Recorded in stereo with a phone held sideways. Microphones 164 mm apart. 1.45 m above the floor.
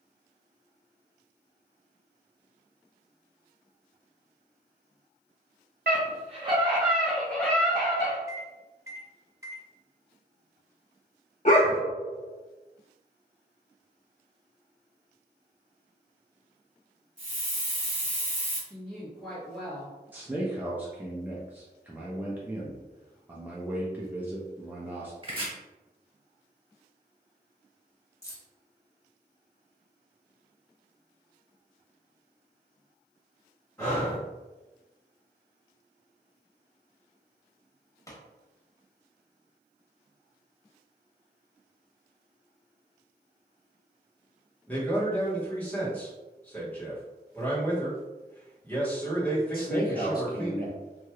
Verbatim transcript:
He knew quite well. Snake House came next, and I went in on my way to visit my master. They got her down to three cents, said Jeff. But I'm with her. Yes, sir, they think they can shove her clean.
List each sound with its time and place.
5.9 s a scream: 60° right (ahead or behind), 0.6 m; by 8.2 s 25° left (ahead or behind), 1.1 m
8.3 s a microwave: 15° right (ahead or behind), 0.6 m
11.4 s a dog barking: 45° left (ahead or behind), 1.1 m
17.2 s a hiss: 45° left (ahead or behind), 1.5 m
18.7 s a woman speaking: centre (ahead or behind), 1.3 m
20.1 s a man speaking: 10° right (ahead or behind), 0.5 m
25.2 s chopping: 30° right (ahead or behind), 1.3 m
28.2 s keys jangling: 20° left (ahead or behind), 0.7 m
33.8 s breathing: 15° left (ahead or behind), 1.7 m
38.1 s a pop: 20° left (ahead or behind), 1.1 m
44.7 s a man speaking: 10° left (ahead or behind), 1.6 m
49.5 s a man speaking: 60° left (ahead or behind), 0.9 m